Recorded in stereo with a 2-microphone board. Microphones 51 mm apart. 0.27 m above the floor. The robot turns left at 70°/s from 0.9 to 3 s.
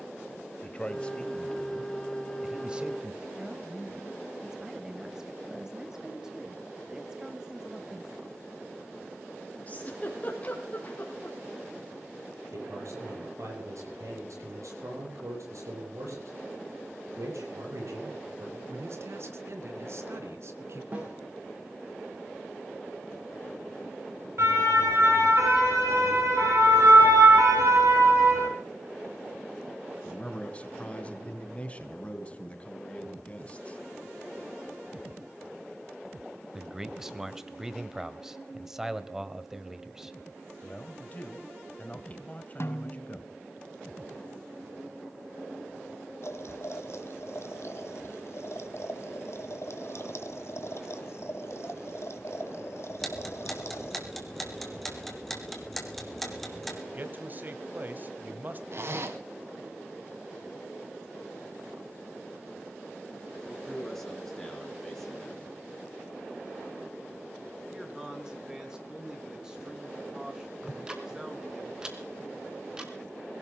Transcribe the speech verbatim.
They tried speaking to him, but he was so confused. Well, it's fine that they're not strict clothes. Nice ring too. They had strong sense of what things all. Kit Carson and five of its companions moved strongly towards the stone horses, which, on reaching, when these tasks ended, his studies would keep going. A murmur of surprise and indignation arose from the congregating guests. The Greeks marched breathing prowess in silent awe of their leaders. Well, do, and I'll keep watch on you as you go. Get to a safe place, you must be. We threw ourselves down, facing them. Here Hans advanced only with extreme precaution, so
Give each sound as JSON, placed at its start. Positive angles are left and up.
{"t": 0.6, "sound": "a man speaking", "side_deg": 20, "distance_m": 1.2}
{"t": 3.4, "sound": "a woman speaking", "side_deg": -10, "distance_m": 1.2}
{"t": 9.7, "sound": "a giggle", "side_deg": 30, "distance_m": 4.0}
{"t": 12.5, "sound": "a man speaking", "side_deg": -75, "distance_m": 9.5}
{"t": 18.7, "sound": "a man speaking", "side_deg": -60, "distance_m": 3.0}
{"t": 20.9, "sound": "a snare drum", "side_deg": -35, "distance_m": 7.0}
{"t": 24.4, "sound": "a siren", "side_deg": -65, "distance_m": 8.5}
{"t": 30.1, "sound": "a man speaking", "side_deg": 25, "distance_m": 2.5}
{"t": 36.5, "sound": "a man speaking", "side_deg": -10, "distance_m": 1.2}
{"t": 40.6, "sound": "a man speaking", "side_deg": 30, "distance_m": 1.1}
{"t": 42.6, "sound": "a snare drum", "side_deg": 55, "distance_m": 1.2}
{"t": 46.2, "sound": "boiling", "side_deg": 60, "distance_m": 1.4}
{"t": 53.0, "sound": "ticking", "side_deg": 5, "distance_m": 2.5}
{"t": 56.9, "sound": "a man speaking", "side_deg": -35, "distance_m": 1.4}
{"t": 58.7, "sound": "a zipper", "side_deg": -55, "distance_m": 2.5}
{"t": 63.5, "sound": "a man speaking", "side_deg": 5, "distance_m": 4.0}
{"t": 67.7, "sound": "a man speaking", "side_deg": -15, "distance_m": 4.0}
{"t": 70.6, "sound": "ticking", "side_deg": -15, "distance_m": 3.0}